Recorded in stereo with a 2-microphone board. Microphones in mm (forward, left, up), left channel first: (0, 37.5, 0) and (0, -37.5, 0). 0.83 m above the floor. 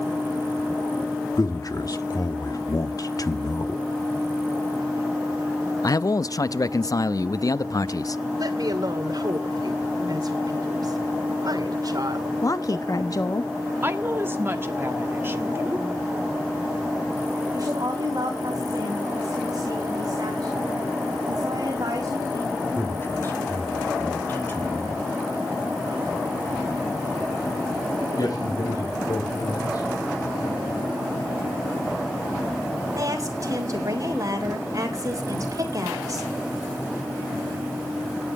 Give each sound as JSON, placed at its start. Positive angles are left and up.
{"t": 1.4, "sound": "a man speaking", "side_deg": 55, "distance_m": 1.4}
{"t": 5.8, "sound": "a man speaking", "side_deg": 50, "distance_m": 0.5}
{"t": 8.4, "sound": "a woman speaking", "side_deg": -60, "distance_m": 2.5}
{"t": 12.4, "sound": "a woman speaking", "side_deg": 55, "distance_m": 1.1}
{"t": 13.8, "sound": "a woman speaking", "side_deg": -30, "distance_m": 1.3}
{"t": 17.5, "sound": "a woman speaking", "side_deg": -55, "distance_m": 4.5}
{"t": 22.8, "sound": "a man speaking", "side_deg": 30, "distance_m": 4.0}
{"t": 28.2, "sound": "a man speaking", "side_deg": 60, "distance_m": 3.5}
{"t": 33.0, "sound": "a woman speaking", "side_deg": -45, "distance_m": 3.5}